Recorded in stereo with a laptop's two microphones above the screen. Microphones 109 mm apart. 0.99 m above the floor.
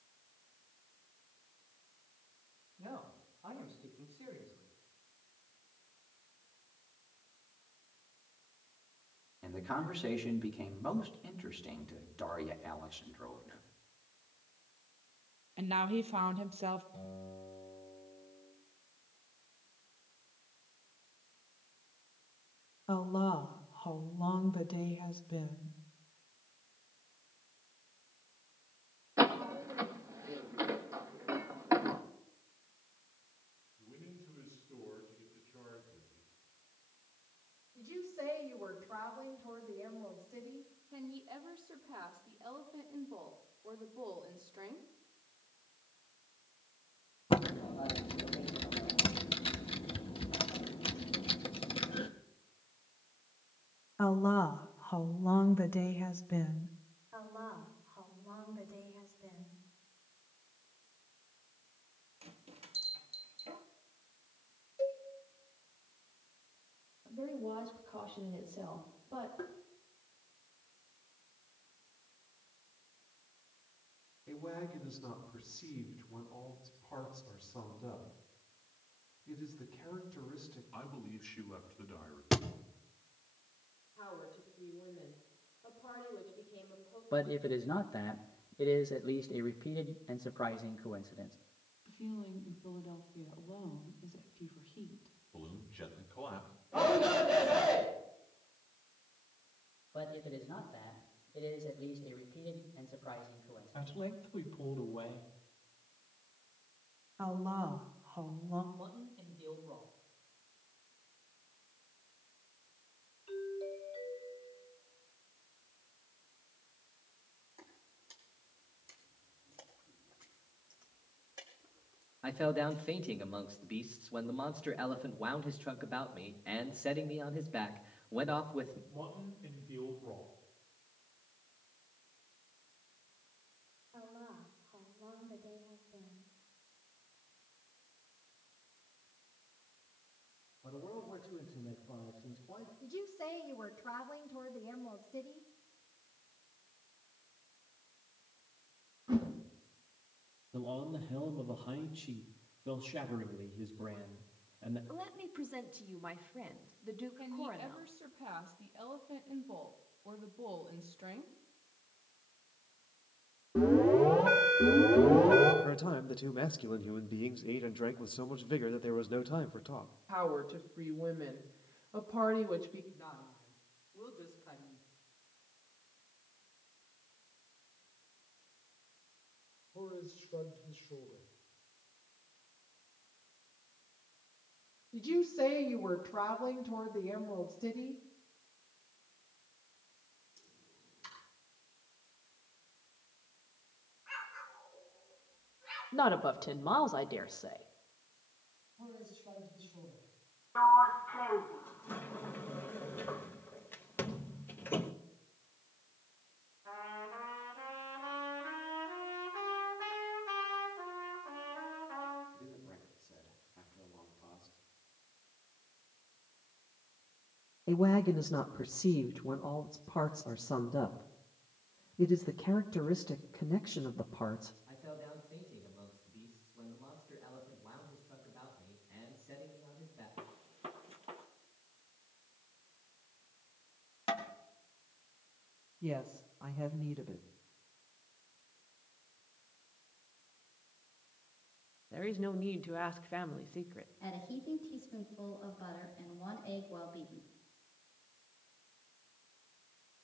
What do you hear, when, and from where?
2.8 s a man speaking: 80° right, 7 m; by 4.7 s 75° right (ahead or behind), 8 m
9.4 s a man speaking: centre (ahead or behind), 2 m
15.6 s a woman speaking: 75° right (ahead or behind), 0.7 m
16.9 s a guitar: 75° left (ahead or behind), 4.5 m
22.9 s a woman speaking: 55° left (ahead or behind), 1.1 m
29.2 s a door slam: 30° right (ahead or behind), 0.6 m
33.8 s a man speaking: 25° right (ahead or behind), 8 m
37.8 s a woman speaking: 30° right (ahead or behind), 5 m
40.9 s a woman speaking: 50° right (ahead or behind), 2.5 m
47.3 s typing on a keyboard: 60° left (ahead or behind), 0.8 m
54.0 s a woman speaking: 20° left (ahead or behind), 0.8 m
57.1 s a woman speaking: 25° right (ahead or behind), 3 m
62.2 s a bell: 70° right (ahead or behind), 0.7 m
64.8 s a cowbell: 25° left (ahead or behind), 2 m
67.0 s a woman speaking: 55° right (ahead or behind), 5 m
69.4 s tapping: 55° left (ahead or behind), 1.6 m
74.3 s a man speaking: 5° left (ahead or behind), 7 m
80.7 s a man speaking: 5° left (ahead or behind), 2.5 m
82.3 s a thud: centre (ahead or behind), 0.8 m
84.0 s a woman speaking: 50° left (ahead or behind), 3 m
87.1 s a man speaking: 40° left (ahead or behind), 0.9 m
91.8 s a woman speaking: 75° left (ahead or behind), 2.5 m
95.3 s a man speaking: 10° left (ahead or behind), 4.5 m
96.7 s a shout: 10° right (ahead or behind), 5 m
99.9 s a man speaking: 35° left (ahead or behind), 5 m
103.7 s a woman speaking: 70° left (ahead or behind), 2.5 m
107.2 s a woman speaking: 20° right (ahead or behind), 1.9 m
108.7 s a man speaking: 70° right (ahead or behind), 7.5 m
113.3 s a doorbell: 70° left (ahead or behind), 3.5 m
117.6 s footsteps: 70° right (ahead or behind), 2.5 m; by 122.8 s 30° right (ahead or behind), 3.5 m
122.2 s a man speaking: 10° right (ahead or behind), 1.7 m
128.9 s a man speaking: 45° right (ahead or behind), 3 m
133.9 s a woman speaking: 50° right (ahead or behind), 4 m
140.6 s a man speaking: 40° left (ahead or behind), 4 m
142.8 s a woman speaking: 35° left (ahead or behind), 1.3 m
149.1 s a whoosh: 45° right (ahead or behind), 2.5 m
150.5 s a man speaking: 60° right (ahead or behind), 1.8 m
154.9 s a woman speaking: 15° right (ahead or behind), 1.8 m
157.2 s a woman speaking: 60° right (ahead or behind), 1.4 m
163.6 s an alarm: 15° right (ahead or behind), 3.5 m
165.6 s a man speaking: 50° left (ahead or behind), 0.6 m
170.1 s a woman speaking: 35° right (ahead or behind), 1.5 m
172.9 s a woman speaking: 30° left (ahead or behind), 3 m
179.7 s a man speaking: 80° left, 3.5 m
184.9 s a woman speaking: 35° left (ahead or behind), 1.5 m
190.4 s a pop: 75° right (ahead or behind), 6 m
194.1 s an explosion: 5° right (ahead or behind), 3 m
195.9 s a woman speaking: 35° left (ahead or behind), 1.0 m
198.8 s a man speaking: 55° right (ahead or behind), 8.5 m
200.6 s a sliding door: 20° left (ahead or behind), 0.9 m
206.7 s a trumpet: 35° right (ahead or behind), 5.5 m
212.3 s a man speaking: 5° left (ahead or behind), 8.5 m
217.7 s a man speaking: 40° left (ahead or behind), 0.8 m
224.7 s a man speaking: 20° right (ahead or behind), 9 m
230.2 s a gunshot: 65° right (ahead or behind), 1.1 m
234.1 s tapping: 55° left (ahead or behind), 1.8 m
235.8 s a woman speaking: 15° right (ahead or behind), 0.6 m
241.9 s a woman speaking: 15° left (ahead or behind), 0.9 m
244.0 s a woman speaking: 25° left (ahead or behind), 5.5 m